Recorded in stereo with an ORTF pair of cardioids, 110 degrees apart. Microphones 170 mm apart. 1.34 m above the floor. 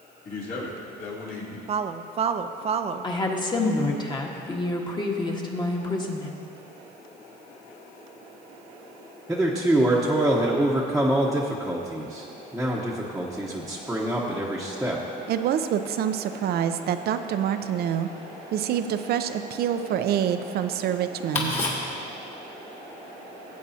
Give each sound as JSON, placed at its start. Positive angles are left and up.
{"t": 0.2, "sound": "a man speaking", "azimuth_deg": 60, "distance_m": 3.0}
{"t": 1.7, "sound": "a woman speaking", "azimuth_deg": -35, "distance_m": 0.7}
{"t": 3.0, "sound": "a woman speaking", "azimuth_deg": 25, "distance_m": 1.6}
{"t": 9.3, "sound": "a man speaking", "azimuth_deg": -5, "distance_m": 1.1}
{"t": 15.3, "sound": "a woman speaking", "azimuth_deg": -60, "distance_m": 0.6}
{"t": 21.4, "sound": "ticking", "azimuth_deg": 40, "distance_m": 2.5}